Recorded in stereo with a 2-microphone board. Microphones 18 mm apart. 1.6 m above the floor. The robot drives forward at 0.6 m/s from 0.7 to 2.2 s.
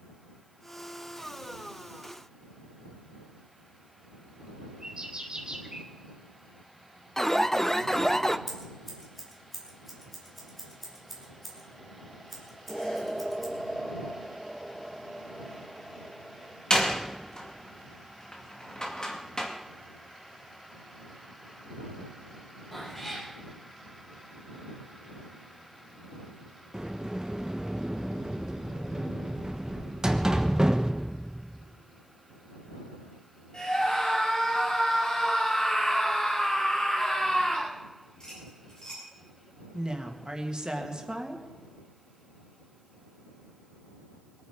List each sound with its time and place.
4.8 s a bird: 55° right (ahead or behind), 2.5 m
7.2 s an alarm: 25° left (ahead or behind), 0.7 m
8.5 s scissors: 5° left (ahead or behind), 4 m
12.7 s an explosion: 45° left (ahead or behind), 9.5 m
16.7 s a door slam: 35° left (ahead or behind), 2.5 m
22.7 s a cat meowing: 10° left (ahead or behind), 6.5 m
26.7 s a sliding door: 35° right (ahead or behind), 1.5 m
33.5 s a scream: 40° left (ahead or behind), 3.5 m
38.2 s cutlery clinking: 40° left (ahead or behind), 8 m
39.7 s a woman speaking: 45° right (ahead or behind), 2 m